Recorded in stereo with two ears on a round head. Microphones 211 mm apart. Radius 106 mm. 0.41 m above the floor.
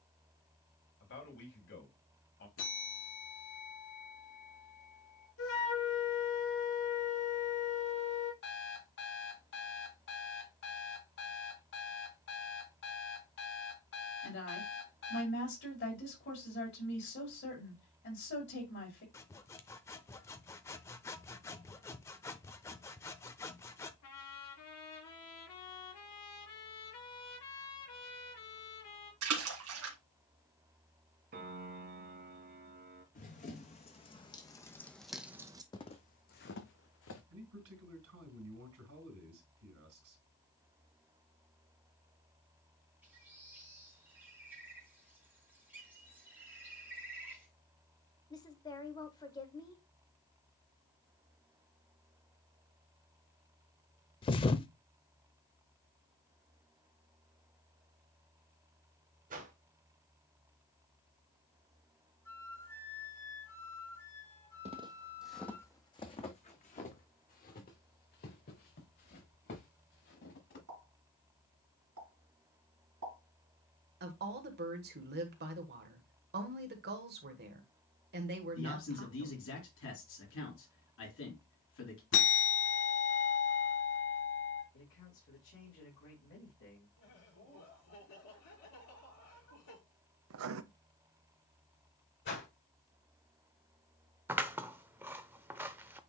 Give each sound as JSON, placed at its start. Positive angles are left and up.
{"t": 1.0, "sound": "a man speaking", "side_deg": 55, "distance_m": 2.5}
{"t": 2.6, "sound": "a bell", "side_deg": 70, "distance_m": 4.5}
{"t": 5.4, "sound": "a flute", "side_deg": 65, "distance_m": 1.6}
{"t": 8.4, "sound": "an alarm clock", "side_deg": 55, "distance_m": 1.7}
{"t": 14.2, "sound": "a woman speaking", "side_deg": 55, "distance_m": 5.0}
{"t": 19.1, "sound": "sawing", "side_deg": 15, "distance_m": 0.6}
{"t": 24.0, "sound": "a trumpet", "side_deg": 85, "distance_m": 5.0}
{"t": 29.2, "sound": "a splash", "side_deg": -70, "distance_m": 2.0}
{"t": 31.3, "sound": "a piano", "side_deg": -40, "distance_m": 1.1}
{"t": 33.1, "sound": "running footsteps", "side_deg": 35, "distance_m": 1.7}
{"t": 35.7, "sound": "footsteps", "side_deg": 20, "distance_m": 0.9}
{"t": 37.3, "sound": "a man speaking", "side_deg": -70, "distance_m": 3.5}
{"t": 43.0, "sound": "a bird", "side_deg": -10, "distance_m": 2.5}
{"t": 48.3, "sound": "a woman speaking", "side_deg": 20, "distance_m": 1.0}
{"t": 54.2, "sound": "a thud", "side_deg": 25, "distance_m": 0.5}
{"t": 59.3, "sound": "a whoosh", "side_deg": -35, "distance_m": 1.3}
{"t": 62.2, "sound": "a flute", "side_deg": 10, "distance_m": 2.0}
{"t": 64.7, "sound": "footsteps", "side_deg": -30, "distance_m": 1.0}
{"t": 70.7, "sound": "a pop", "side_deg": -80, "distance_m": 2.5}
{"t": 74.0, "sound": "a woman speaking", "side_deg": -45, "distance_m": 1.4}
{"t": 78.5, "sound": "a man speaking", "side_deg": 65, "distance_m": 4.5}
{"t": 82.1, "sound": "a bell", "side_deg": 55, "distance_m": 1.2}
{"t": 84.7, "sound": "a man speaking", "side_deg": 60, "distance_m": 3.5}
{"t": 87.0, "sound": "laughter", "side_deg": 80, "distance_m": 5.5}
{"t": 90.3, "sound": "writing", "side_deg": -70, "distance_m": 0.5}
{"t": 92.2, "sound": "a whoosh", "side_deg": 55, "distance_m": 4.5}
{"t": 94.3, "sound": "scissors", "side_deg": -10, "distance_m": 0.6}